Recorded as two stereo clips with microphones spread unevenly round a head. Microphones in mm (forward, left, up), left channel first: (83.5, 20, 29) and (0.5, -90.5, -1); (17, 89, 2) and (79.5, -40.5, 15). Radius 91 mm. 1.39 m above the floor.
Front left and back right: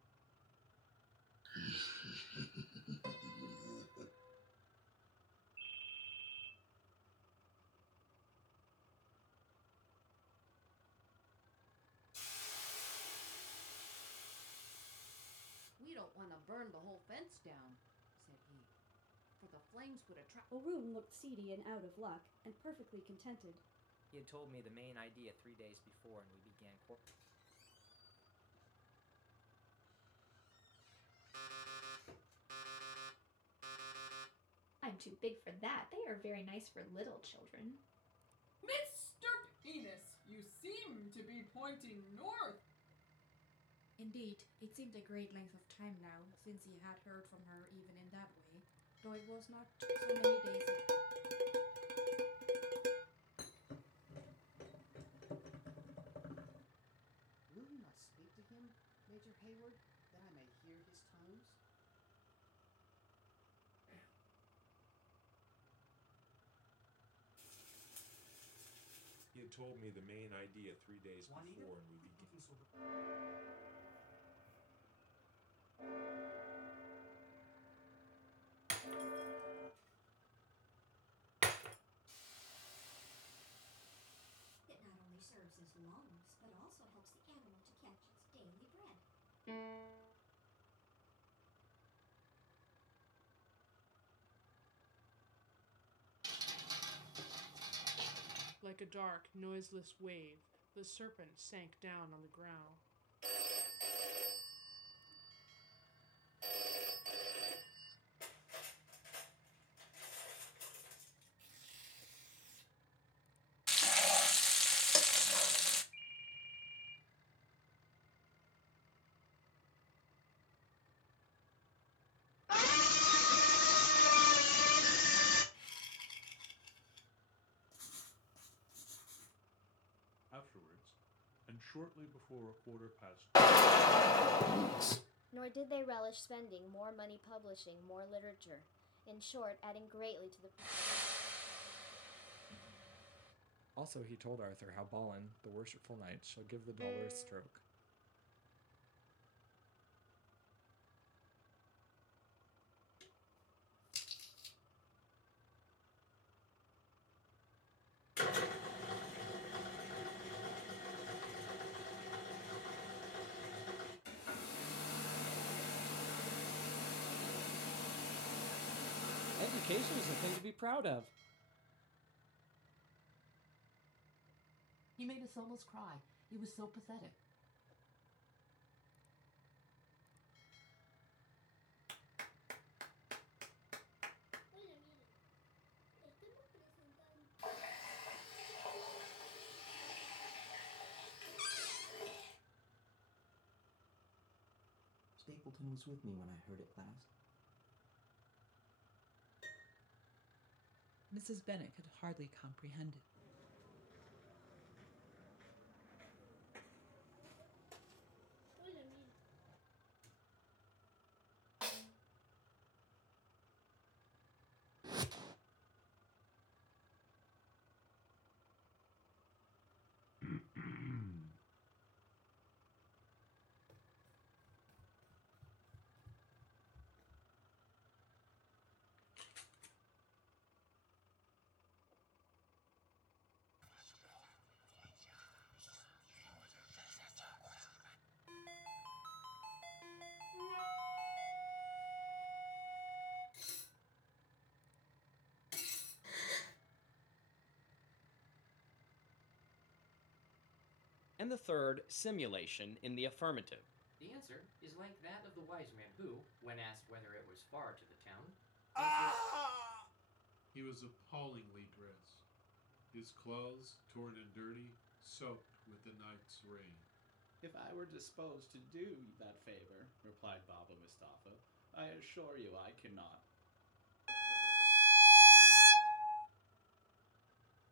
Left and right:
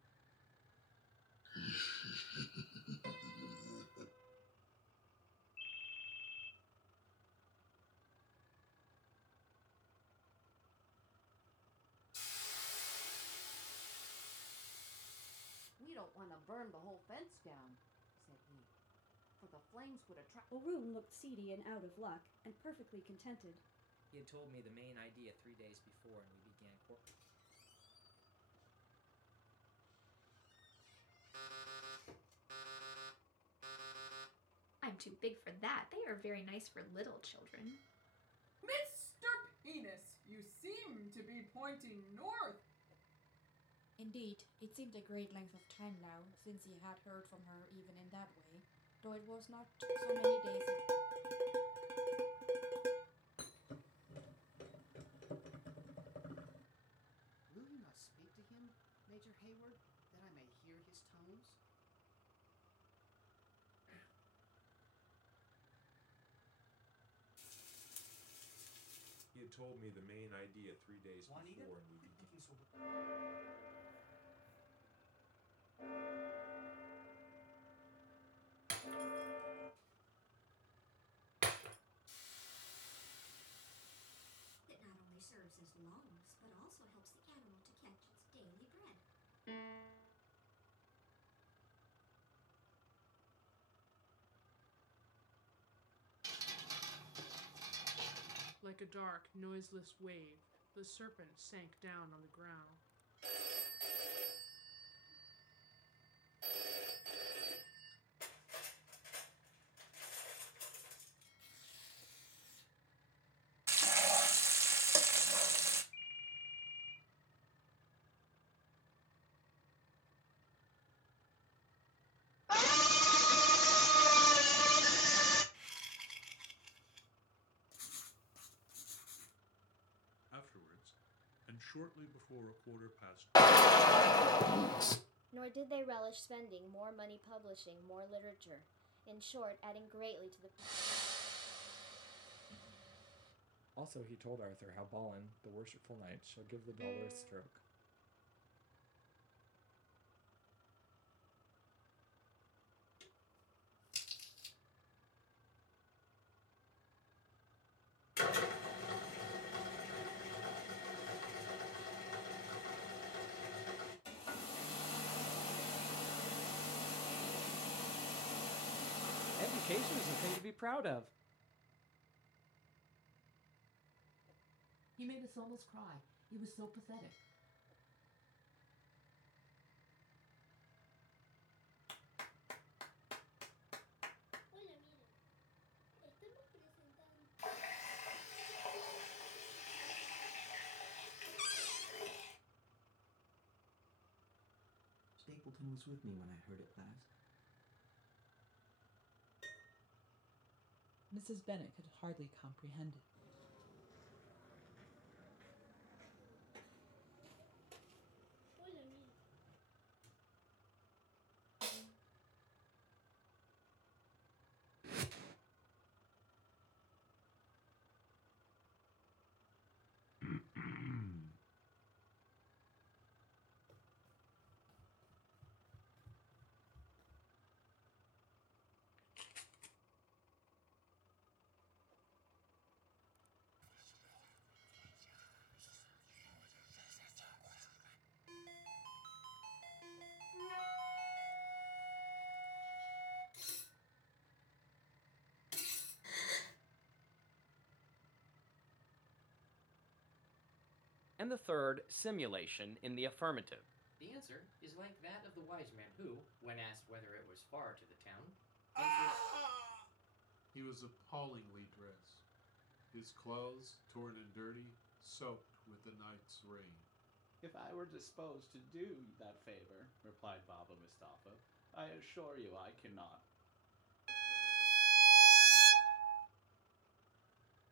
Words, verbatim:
We don't want to burn the whole fence down, said he, for the flames would attract... Orun looked seedy and out of luck, and perfectly contented. He had told me the main idea three days before, and we began... Cor- I'm too big for that. They are very nice for little children. Mister Penis, you seem to be pointing north. Indeed, it seemed a great length of time now since he had heard from her even in that way, though it was not so many days ago. Will you not speak to him, Major Hayward, that I may hear his tones? He had told me the main idea three days before, and we began. It not only serves as lungs, but also helps the animal to catch its daily bread. Like a dark, noiseless wave, the serpent sank down on the ground. Afterwards, and shortly before a quarter past... Nor did they relish spending more money publishing more literature, in short, adding greatly to the... Also he told Arthur how Balin, the worshipful knight, shall give the dolorous stroke. Education is a thing to be proud of. He made us almost cry. He was so pathetic. Stapleton was with me when I heard it last. Missus Bennet could hardly comprehend it. And the third, simulation in the affirmative. The answer is like that of the wise man who, when asked whether it was far to the town, ah! He was appallingly dressed, his clothes torn and dirty, soaked with the night's rain. If I were disposed to do that favor, replied Baba Mustafa, I assure you I cannot.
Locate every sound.
1.4 s laughter: 165° right, 0.7 m; by 4.0 s 110° left, 3 m
3.0 s a piano: 60° right, 1.7 m
5.6 s a ringtone: 155° left, 1.6 m
12.1 s a hiss: 115° left, 3.5 m
15.8 s a woman speaking: 165° right, 0.9 m
20.5 s a woman speaking: 175° left, 0.9 m
24.1 s a man speaking: 50° right, 1.3 m
27.1 s a squeak: 80° left, 3.5 m
31.3 s an alarm clock: 105° right, 1.9 m
34.8 s a woman speaking: 110° left, 1.3 m
38.6 s a shout: 5° left, 1.0 m
44.0 s a woman speaking: 60° left, 1.4 m
49.8 s dishes clattering: 130° right, 0.7 m
53.4 s a thud: 85° left, 3.5 m
57.5 s a man speaking: 130° left, 1.6 m
63.9 s whispering: 110° left, 1.0 m
67.4 s frying: 130° left, 1.9 m
69.3 s a man speaking: 95° right, 1.3 m
71.3 s a man speaking: 80° left, 3.5 m
72.7 s a bell: 165° left, 1.6 m
78.7 s breaking glass: 90° right, 2.5 m
82.1 s a hiss: 135° left, 1.2 m
84.7 s a woman speaking: 120° left, 3.5 m
89.5 s a piano: 105° left, 3.5 m
96.2 s dripping: 70° right, 1.0 m
98.6 s a woman speaking: 90° right, 0.8 m
103.2 s a phone ringing: 100° right, 2 m
108.2 s cutlery clinking: 95° left, 2 m
111.4 s tearing paper: straight behind, 1.2 m
113.7 s frying: 15° right, 0.9 m
115.9 s a ringtone: 135° left, 1.3 m
122.5 s a scream: 50° left, 1.2 m
125.5 s a whoosh: 15° left, 1.1 m
127.7 s writing: 115° left, 1.4 m
130.3 s a man speaking: 135° left, 0.9 m
133.3 s a drill: 65° left, 0.8 m
135.3 s a woman speaking: 5° right, 1.0 m
140.6 s breathing: 40° right, 1.4 m
143.8 s a man speaking: 115° right, 0.5 m
146.8 s a piano: 55° right, 1.9 m
153.0 s a crack: 80° left, 3 m
158.2 s a drill: 100° left, 3 m
164.1 s a hair dryer: 65° left, 2 m
169.4 s a man speaking: 155° right, 0.5 m
175.0 s a woman speaking: 40° right, 2.0 m
181.9 s a clap: straight behind, 0.9 m
184.5 s a child speaking: 80° left, 3 m
187.4 s a running tap: 85° left, 0.7 m
191.4 s a cupboard door: 90° left, 0.8 m
195.2 s a man speaking: 65° right, 1.3 m
199.4 s a piano: 75° left, 2.5 m
201.1 s a woman speaking: 130° right, 0.8 m
203.2 s footsteps: 90° left, 1.6 m; by 209.6 s 55° right, 3 m
208.6 s a child speaking: 105° right, 1.0 m
210.0 s a squeak: 115° right, 2.5 m
211.6 s a snare drum: 35° right, 1.9 m
214.8 s a whoosh: 75° right, 0.7 m
220.2 s throat clearing: 100° left, 0.6 m
223.7 s running footsteps: 100° right, 2.5 m; by 227.3 s 100° left, 1.5 m
229.0 s tearing paper: 85° left, 0.7 m
233.6 s whispering: 55° right, 0.6 m
238.3 s a ringtone: 45° right, 1.3 m
240.3 s a flute: 115° left, 1.8 m
243.3 s dishes clattering: 75° left, 2.5 m
246.0 s a gasp: 110° left, 2.5 m
251.2 s a man speaking: 15° left, 0.6 m
254.0 s a man speaking: 85° left, 3 m
258.8 s a scream: 40° right, 1.2 m
260.5 s a man speaking: 50° left, 2.0 m
267.4 s a man speaking: 150° right, 1.3 m
274.1 s a violin: 50° right, 0.5 m